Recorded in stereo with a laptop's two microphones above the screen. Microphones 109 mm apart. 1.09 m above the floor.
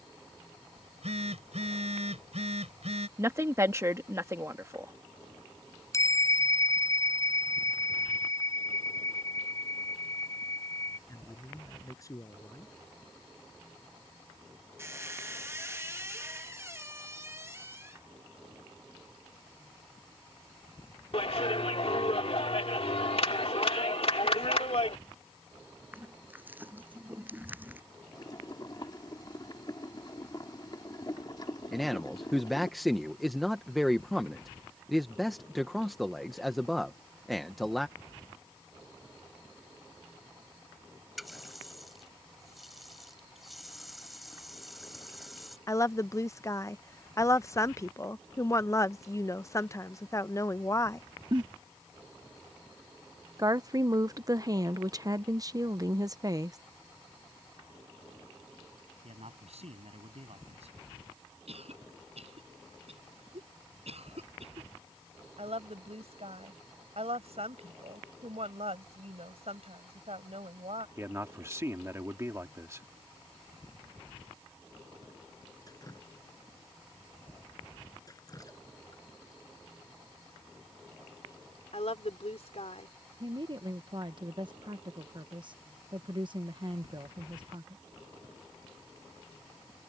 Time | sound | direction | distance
0.8 | a phone buzzing | 85° right | ?
3.2 | a woman speaking | 25° right (ahead or behind) | ?
5.9 | a bell | 30° left (ahead or behind) | ?
11.1 | a man speaking | 30° left (ahead or behind) | ?
14.8 | a squeak | 25° right (ahead or behind) | ?
21.1 | a clap | 65° left (ahead or behind) | ?
25.9 | crushing | 15° right (ahead or behind) | ?
28.1 | boiling | 40° left (ahead or behind) | ?
31.7 | a man speaking | centre (ahead or behind) | ?
41.2 | a running tap | centre (ahead or behind) | ?
45.7 | a woman speaking | 30° left (ahead or behind) | ?
51.3 | a giggle | 45° right (ahead or behind) | ?
53.4 | a woman speaking | 35° right (ahead or behind) | ?
59.0 | a man speaking | 80° right | ?
61.5 | a cough | 70° right (ahead or behind) | ?
65.4 | a woman speaking | 75° right (ahead or behind) | ?
71.0 | a man speaking | 25° right (ahead or behind) | ?
75.7 | dripping | 35° left (ahead or behind) | ?
81.7 | a woman speaking | 75° left (ahead or behind) | ?
83.2 | a woman speaking | 45° right (ahead or behind) | ?